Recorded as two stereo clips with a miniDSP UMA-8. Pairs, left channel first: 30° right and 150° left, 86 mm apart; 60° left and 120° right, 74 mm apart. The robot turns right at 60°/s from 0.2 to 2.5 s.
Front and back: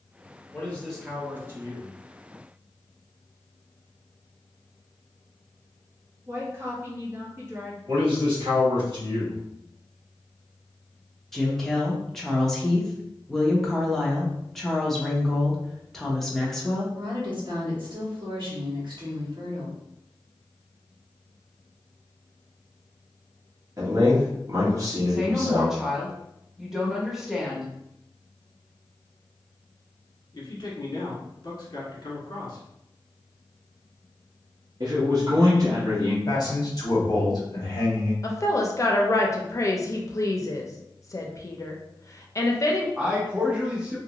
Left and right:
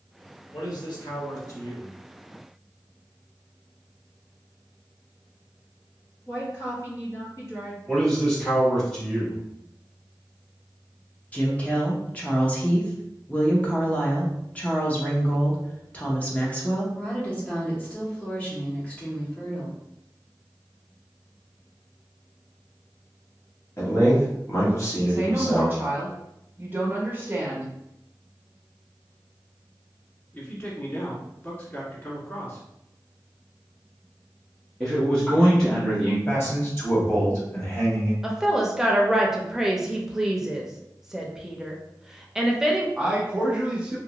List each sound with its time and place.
0.5 s a man speaking: 30° left, 1.1 m; by 2.0 s 115° left, 1.1 m
6.3 s a woman speaking: 95° left, 1.4 m
7.9 s a man speaking: 135° left, 1.8 m
11.3 s a woman speaking: 45° left, 0.8 m
16.9 s a woman speaking: 130° left, 1.2 m
23.8 s a man speaking: 105° left, 1.3 m
25.1 s a woman speaking: 130° right, 0.9 m
30.3 s a man speaking: straight ahead, 1.4 m
34.8 s a man speaking: 140° left, 0.8 m
36.3 s a man speaking: 5° left, 1.2 m
38.2 s a woman speaking: 40° right, 0.6 m
43.0 s a man speaking: 165° right, 0.8 m